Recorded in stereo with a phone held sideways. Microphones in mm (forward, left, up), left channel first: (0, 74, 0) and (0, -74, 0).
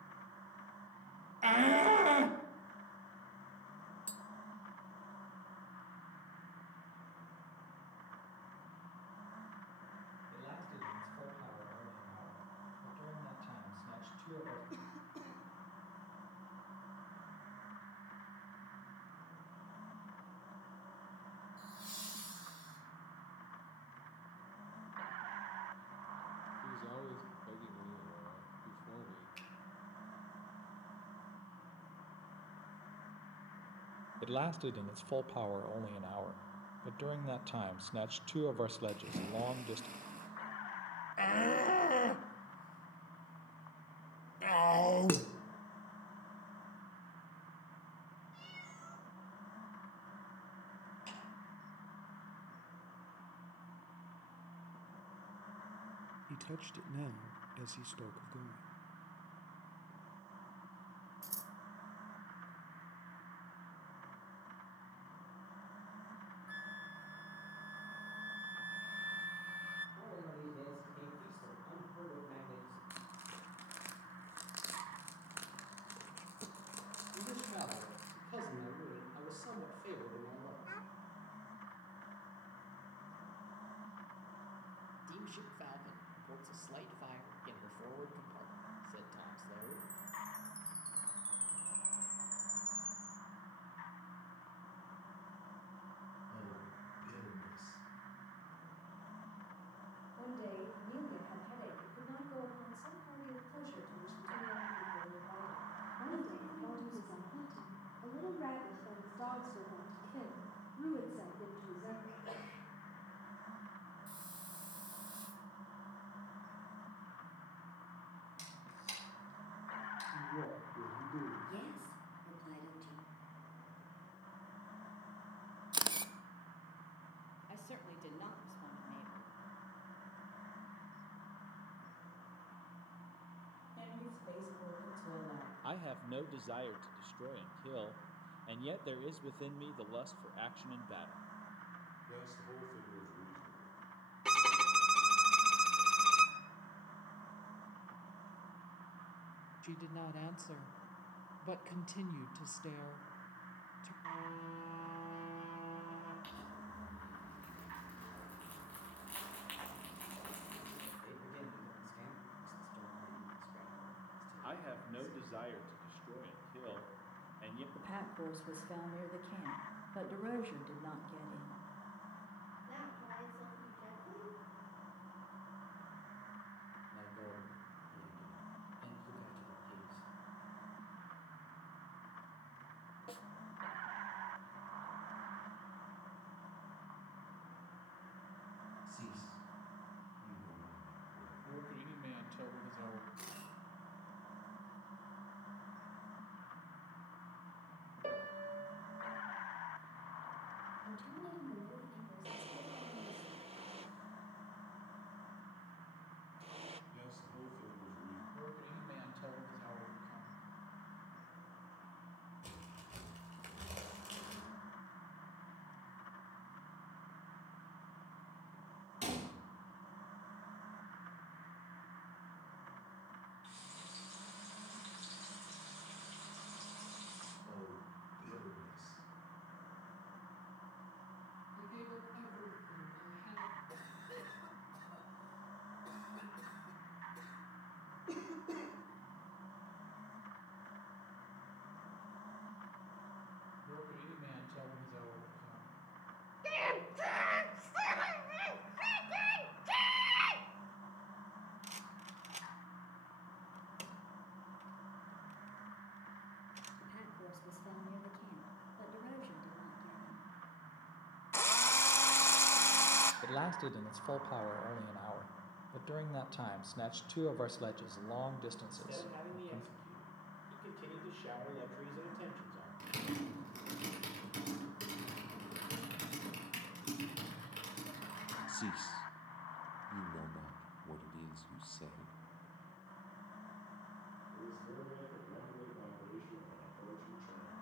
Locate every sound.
1.4 s a shout: 55° right (ahead or behind), 1.4 m
4.1 s tapping: 10° left (ahead or behind), 0.7 m
10.3 s a man speaking: 60° right (ahead or behind), 5 m
14.7 s a cough: 45° right (ahead or behind), 3 m
21.6 s laughter: 70° left (ahead or behind), 5 m
26.6 s a man speaking: 40° left (ahead or behind), 1.2 m
29.4 s a finger snap: 5° left (ahead or behind), 2.5 m
34.2 s a man speaking: 45° right (ahead or behind), 0.6 m
38.9 s a splash: 65° right (ahead or behind), 2 m
41.2 s a shout: 65° left (ahead or behind), 0.6 m
45.1 s dishes clattering: 15° left (ahead or behind), 1.0 m
48.3 s a cat meowing: centre (ahead or behind), 5 m
51.1 s a clap: 55° right (ahead or behind), 7.5 m
56.3 s a man speaking: 60° right (ahead or behind), 0.6 m
61.2 s scissors: 20° right (ahead or behind), 0.5 m
66.5 s a flute: 10° right (ahead or behind), 0.9 m
70.0 s a man speaking: 10° left (ahead or behind), 5.5 m
72.9 s tearing paper: 15° right (ahead or behind), 0.9 m
77.1 s a man speaking: 60° right (ahead or behind), 3.5 m
80.7 s a child speaking: 25° left (ahead or behind), 0.9 m
85.1 s a man speaking: 60° right (ahead or behind), 1.7 m
89.6 s a chime: 5° left (ahead or behind), 1.7 m
96.3 s a man speaking: 90° left, 9 m
100.2 s a woman speaking: 25° left (ahead or behind), 6 m
106.0 s a woman speaking: 25° left (ahead or behind), 3 m
112.0 s a sneeze: 75° left (ahead or behind), 6 m
114.1 s a hiss: 30° right (ahead or behind), 3 m
118.4 s a camera shutter: 50° left (ahead or behind), 5 m
120.1 s a man speaking: 45° left (ahead or behind), 2.5 m
121.5 s a woman speaking: 80° left, 3.5 m
125.7 s a camera shutter: 30° right (ahead or behind), 0.7 m
127.5 s a woman speaking: 50° left (ahead or behind), 2 m
133.8 s a woman speaking: 25° left (ahead or behind), 7 m
135.6 s a man speaking: 40° right (ahead or behind), 0.6 m
142.1 s a man speaking: 25° left (ahead or behind), 3.5 m
144.2 s a violin: 5° right (ahead or behind), 0.9 m
149.6 s a woman speaking: 60° left (ahead or behind), 0.8 m
154.0 s a trumpet: 50° left (ahead or behind), 5.5 m
156.2 s crumpling: 10° left (ahead or behind), 6.5 m
161.0 s a man speaking: 20° right (ahead or behind), 5 m
164.4 s a man speaking: 10° right (ahead or behind), 1.9 m
167.8 s a woman speaking: 10° right (ahead or behind), 1.6 m
172.7 s a woman speaking: 50° right (ahead or behind), 4 m
176.9 s a man speaking: 35° left (ahead or behind), 4 m
183.1 s a snare drum: 40° left (ahead or behind), 0.7 m
188.9 s a man speaking: 70° right (ahead or behind), 10 m
191.4 s a man speaking: 55° right (ahead or behind), 2 m
193.2 s a camera shutter: 5° right (ahead or behind), 8 m
198.0 s a piano: 55° right (ahead or behind), 2.5 m
200.8 s a woman speaking: 30° right (ahead or behind), 4.5 m
202.2 s a drawer: 45° right (ahead or behind), 0.6 m
206.9 s a man speaking: 80° right, 8 m
208.3 s a man speaking: 35° right (ahead or behind), 6.5 m
212.4 s a crack: 60° right (ahead or behind), 4 m
219.0 s a gunshot: 50° right (ahead or behind), 2 m
223.4 s frying: 50° right (ahead or behind), 8.5 m
227.4 s a man speaking: centre (ahead or behind), 9.5 m
231.6 s a woman speaking: 60° left (ahead or behind), 10 m
233.7 s a cough: 25° right (ahead or behind), 5 m
238.1 s a cough: 35° right (ahead or behind), 4.5 m
243.6 s a man speaking: 55° right (ahead or behind), 5 m
246.4 s a scream: 5° right (ahead or behind), 1.4 m
251.6 s a rattle: 50° right (ahead or behind), 1.0 m
256.8 s a woman speaking: 85° left, 2.5 m
261.3 s a drill: 15° left (ahead or behind), 0.6 m
263.2 s a man speaking: 30° left (ahead or behind), 1.0 m
268.7 s a man speaking: 50° right (ahead or behind), 5 m
272.8 s typing on a keyboard: 65° right (ahead or behind), 4.5 m
278.5 s a man speaking: 35° left (ahead or behind), 0.8 m
284.3 s a man speaking: 60° left (ahead or behind), 5.5 m